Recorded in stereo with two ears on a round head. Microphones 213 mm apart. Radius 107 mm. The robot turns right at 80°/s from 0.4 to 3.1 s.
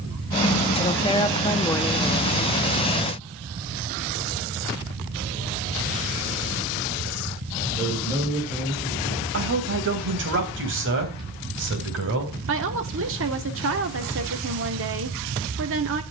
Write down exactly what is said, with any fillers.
Gonna pair up my morning routine. I hope I don't interrupt you, sir, said the girl. I almost wish I was a child, I said to him one day, for then I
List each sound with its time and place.
0.8 s a woman speaking: 20° left (ahead or behind), 0.8 m; by 2.6 s 10° right (ahead or behind), 0.8 m
7.8 s a man speaking: 10° right (ahead or behind), 8 m
9.3 s a man speaking: 55° right (ahead or behind), 3.5 m
12.5 s a woman speaking: 60° right (ahead or behind), 1.8 m